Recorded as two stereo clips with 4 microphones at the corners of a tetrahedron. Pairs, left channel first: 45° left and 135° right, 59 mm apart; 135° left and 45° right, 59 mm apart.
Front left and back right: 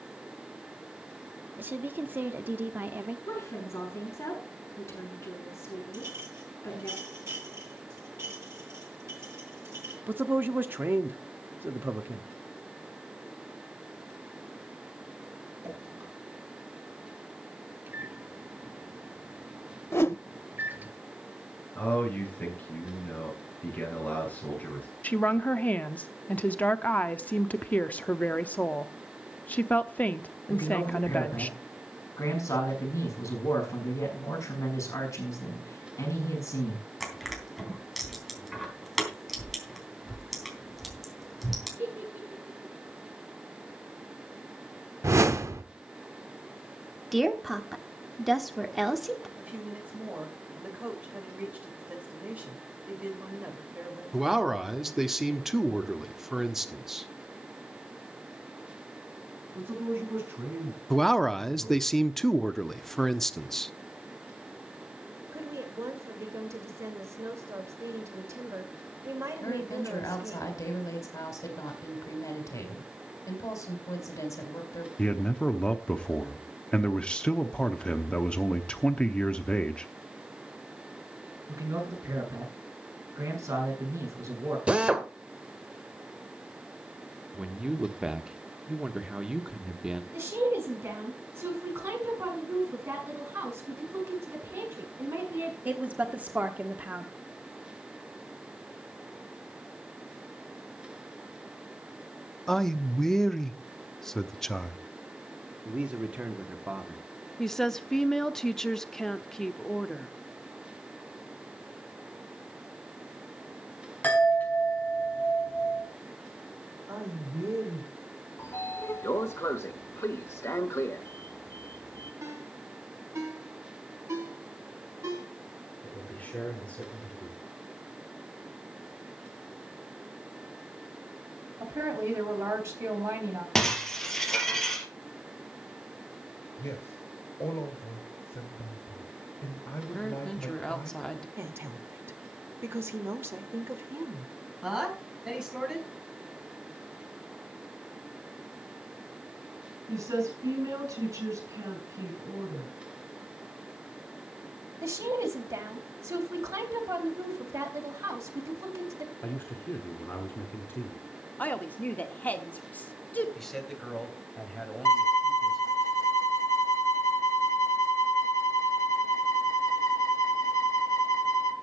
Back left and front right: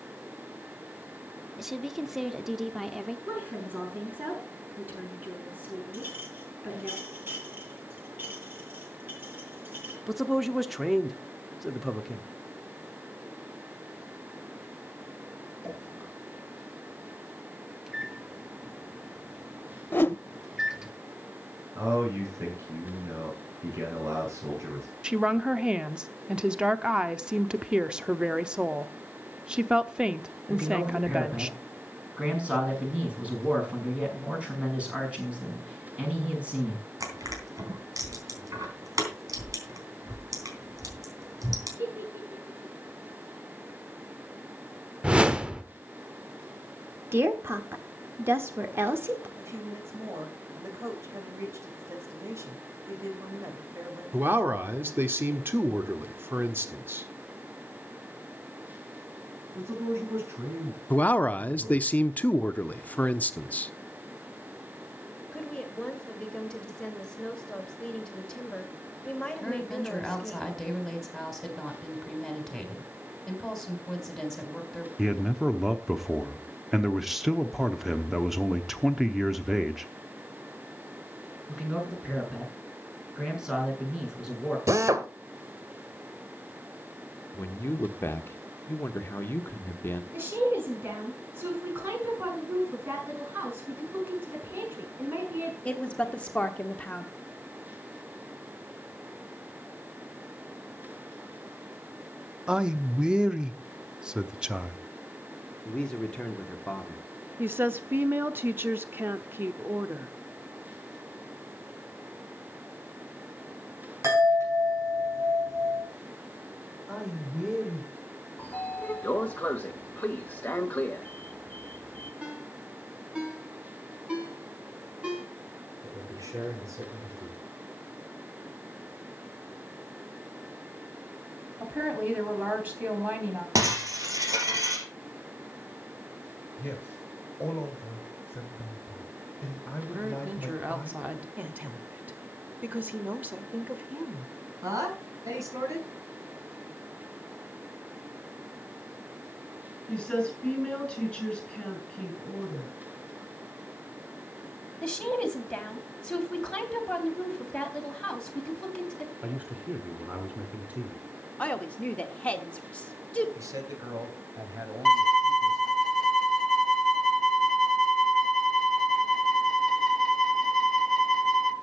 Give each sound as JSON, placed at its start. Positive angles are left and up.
{"t": 1.6, "sound": "a woman speaking", "azimuth_deg": -125, "distance_m": 0.9}
{"t": 3.3, "sound": "a woman speaking", "azimuth_deg": 10, "distance_m": 6.5}
{"t": 5.9, "sound": "a clink", "azimuth_deg": -100, "distance_m": 8.5}
{"t": 10.1, "sound": "a man speaking", "azimuth_deg": -130, "distance_m": 0.9}
{"t": 15.6, "sound": "dripping", "azimuth_deg": -115, "distance_m": 8.0}
{"t": 17.9, "sound": "a microwave", "azimuth_deg": -115, "distance_m": 0.6}
{"t": 19.9, "sound": "a whoosh", "azimuth_deg": 85, "distance_m": 0.6}
{"t": 21.8, "sound": "a man speaking", "azimuth_deg": -15, "distance_m": 6.0}
{"t": 25.0, "sound": "a woman speaking", "azimuth_deg": 10, "distance_m": 0.7}
{"t": 30.5, "sound": "a man speaking", "azimuth_deg": 25, "distance_m": 5.5}
{"t": 37.0, "sound": "crushing", "azimuth_deg": -50, "distance_m": 3.5}
{"t": 41.8, "sound": "a giggle", "azimuth_deg": -90, "distance_m": 7.5}
{"t": 45.0, "sound": "a whoosh", "azimuth_deg": -115, "distance_m": 0.6}
{"t": 47.1, "sound": "a woman speaking", "azimuth_deg": -50, "distance_m": 1.6}
{"t": 49.4, "sound": "a woman speaking", "azimuth_deg": -75, "distance_m": 3.0}
{"t": 54.1, "sound": "a man speaking", "azimuth_deg": -55, "distance_m": 1.4}
{"t": 59.5, "sound": "a man speaking", "azimuth_deg": -90, "distance_m": 6.0}
{"t": 60.9, "sound": "a man speaking", "azimuth_deg": 120, "distance_m": 0.6}
{"t": 65.3, "sound": "a woman speaking", "azimuth_deg": -150, "distance_m": 2.5}
{"t": 69.4, "sound": "a woman speaking", "azimuth_deg": 50, "distance_m": 3.5}
{"t": 75.0, "sound": "a man speaking", "azimuth_deg": 25, "distance_m": 0.9}
{"t": 81.5, "sound": "a man speaking", "azimuth_deg": -125, "distance_m": 5.0}
{"t": 84.7, "sound": "a drill", "azimuth_deg": -70, "distance_m": 1.3}
{"t": 87.3, "sound": "a man speaking", "azimuth_deg": 150, "distance_m": 1.0}
{"t": 90.1, "sound": "a woman speaking", "azimuth_deg": -95, "distance_m": 6.5}
{"t": 95.7, "sound": "a woman speaking", "azimuth_deg": -175, "distance_m": 1.2}
{"t": 102.5, "sound": "a man speaking", "azimuth_deg": -20, "distance_m": 0.7}
{"t": 105.7, "sound": "a man speaking", "azimuth_deg": -175, "distance_m": 1.1}
{"t": 107.4, "sound": "a woman speaking", "azimuth_deg": -35, "distance_m": 0.9}
{"t": 114.0, "sound": "a chime", "azimuth_deg": -15, "distance_m": 5.5}
{"t": 116.9, "sound": "a man speaking", "azimuth_deg": -125, "distance_m": 1.7}
{"t": 118.4, "sound": "a sliding door", "azimuth_deg": 75, "distance_m": 1.2}
{"t": 122.2, "sound": "a ringtone", "azimuth_deg": -115, "distance_m": 4.0}
{"t": 125.8, "sound": "a man speaking", "azimuth_deg": -20, "distance_m": 7.0}
{"t": 131.6, "sound": "a woman speaking", "azimuth_deg": -105, "distance_m": 4.0}
{"t": 133.6, "sound": "breaking glass", "azimuth_deg": -40, "distance_m": 3.5}
{"t": 136.6, "sound": "a man speaking", "azimuth_deg": 70, "distance_m": 2.0}
{"t": 139.9, "sound": "a woman speaking", "azimuth_deg": -25, "distance_m": 1.4}
{"t": 141.4, "sound": "a woman speaking", "azimuth_deg": -100, "distance_m": 1.4}
{"t": 144.6, "sound": "a woman speaking", "azimuth_deg": -60, "distance_m": 5.5}
{"t": 149.9, "sound": "a woman speaking", "azimuth_deg": -150, "distance_m": 7.0}
{"t": 154.8, "sound": "a woman speaking", "azimuth_deg": -155, "distance_m": 2.5}
{"t": 159.2, "sound": "a man speaking", "azimuth_deg": 5, "distance_m": 1.4}
{"t": 161.4, "sound": "a woman speaking", "azimuth_deg": 80, "distance_m": 1.5}
{"t": 163.3, "sound": "a man speaking", "azimuth_deg": -40, "distance_m": 3.0}
{"t": 164.8, "sound": "a violin", "azimuth_deg": 50, "distance_m": 1.0}